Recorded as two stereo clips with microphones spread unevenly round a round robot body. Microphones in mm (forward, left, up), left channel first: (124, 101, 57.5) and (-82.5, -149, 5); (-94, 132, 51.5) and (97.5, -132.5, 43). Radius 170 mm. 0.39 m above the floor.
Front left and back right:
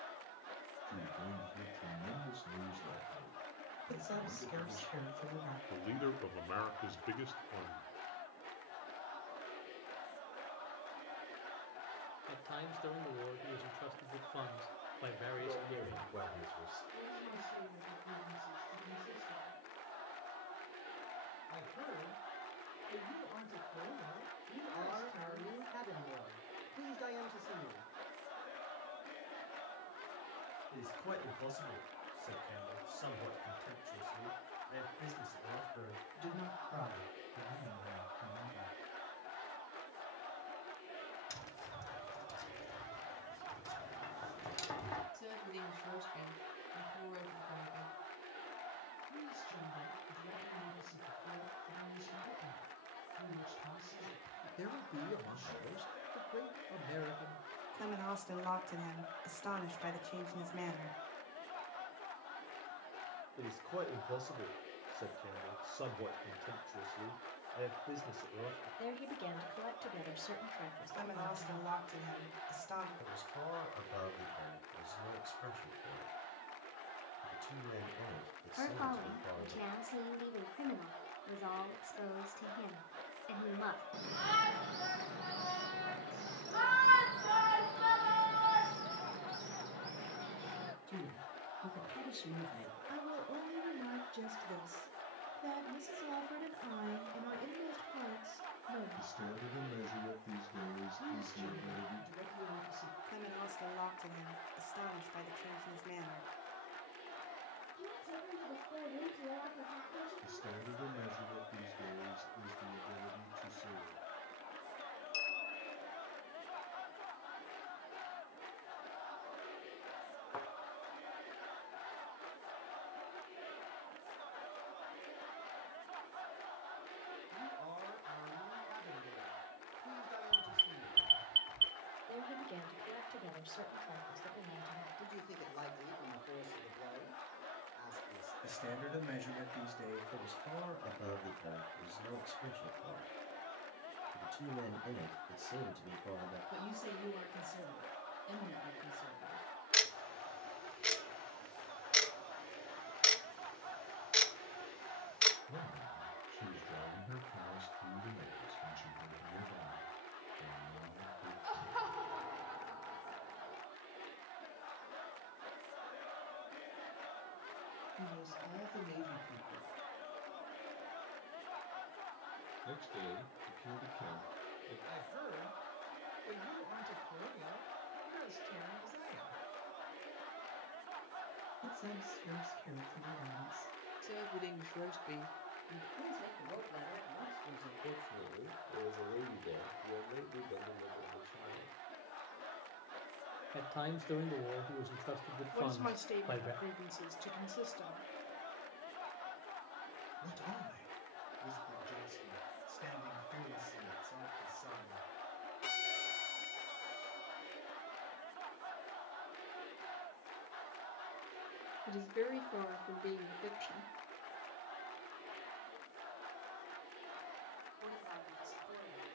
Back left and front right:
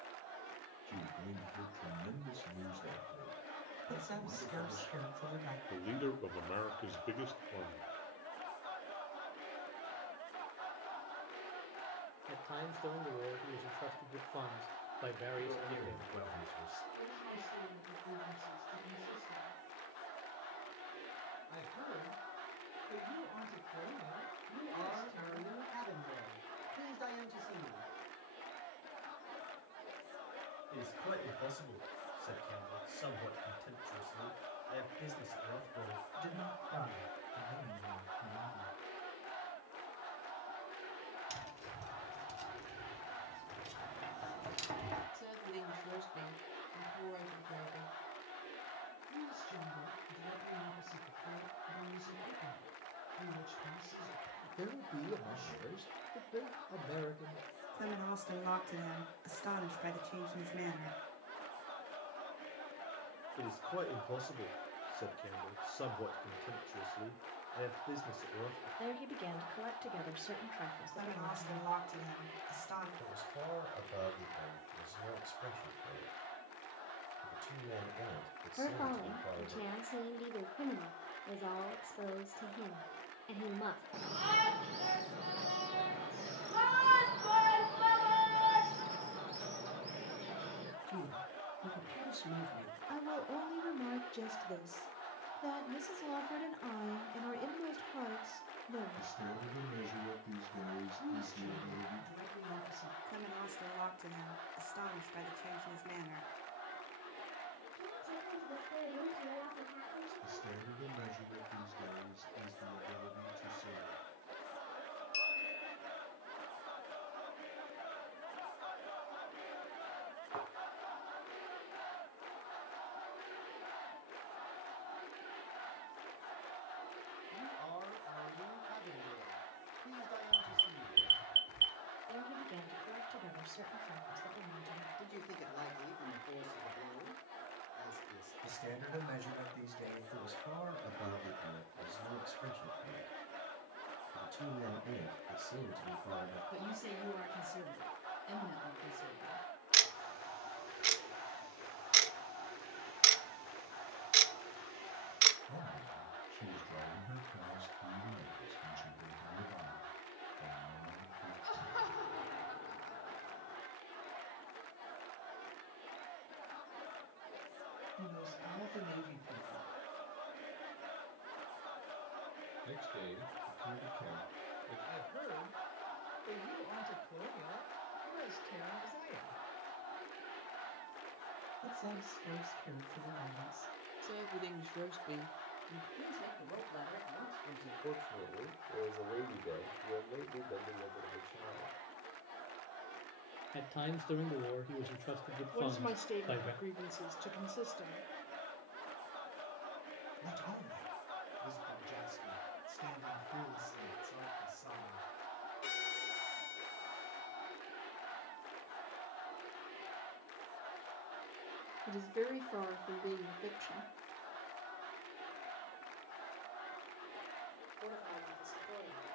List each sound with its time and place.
0.9 s a man speaking: 25° right, 3.5 m
3.9 s a woman speaking: straight ahead, 2.5 m
5.7 s a man speaking: 65° left, 0.9 m
12.3 s a man speaking: 20° left, 1.0 m
15.4 s a man speaking: 135° left, 1.6 m
16.9 s a woman speaking: 10° right, 3.5 m
21.5 s a woman speaking: 25° right, 6 m
24.5 s a man speaking: 20° right, 6 m
30.7 s a man speaking: 90° left, 1.5 m
36.1 s a man speaking: 40° right, 3.5 m
41.3 s tapping: 40° right, 1.1 m
45.1 s a woman speaking: 45° right, 3.5 m
49.1 s a woman speaking: 5° right, 3.5 m
54.6 s a man speaking: 60° left, 1.0 m
57.7 s a woman speaking: 55° right, 1.5 m
63.4 s a man speaking: 170° right, 0.9 m
68.8 s a woman speaking: 20° left, 1.3 m
70.9 s a woman speaking: 45° right, 3 m
73.0 s a man speaking: 10° left, 2.5 m
78.6 s a woman speaking: 60° left, 1.1 m
83.9 s a shout: 115° right, 1.5 m
90.9 s a woman speaking: 30° right, 3.5 m
92.9 s a woman speaking: 145° right, 1.0 m
99.0 s a man speaking: 20° right, 6.5 m
101.0 s a woman speaking: 10° right, 5.5 m
103.0 s a woman speaking: 15° right, 1.0 m
107.8 s a woman speaking: 25° right, 5.5 m
110.2 s a man speaking: 40° right, 4.5 m
115.1 s a clink: 95° left, 0.8 m
120.3 s a thud: 35° right, 1.6 m
127.3 s a man speaking: 75° right, 1.9 m
130.3 s an alarm: 105° right, 0.7 m
132.1 s a woman speaking: 30° right, 1.8 m
135.0 s a man speaking: 95° left, 1.4 m
138.4 s a man speaking: 40° right, 2.5 m
140.1 s a man speaking: 25° right, 4.5 m
146.5 s a man speaking: 30° right, 4 m
149.7 s ticking: 45° right, 0.6 m
155.5 s a man speaking: 25° right, 5.5 m
161.4 s laughter: 160° left, 1.1 m
168.0 s a woman speaking: 30° right, 4 m
172.7 s a man speaking: 25° right, 6 m
174.9 s a woman speaking: 175° right, 1.3 m
181.6 s a woman speaking: 15° right, 5 m
184.0 s a woman speaking: 5° right, 0.9 m
186.0 s a woman speaking: 60° right, 2 m
187.8 s a man speaking: 45° left, 1.4 m
193.5 s a man speaking: 140° left, 0.9 m
195.5 s a woman speaking: 65° left, 1.0 m
200.2 s a man speaking: 45° right, 2.5 m
205.6 s a violin: 70° left, 0.5 m
211.9 s a woman speaking: 10° left, 1.1 m
217.8 s a woman speaking: 125° right, 2.0 m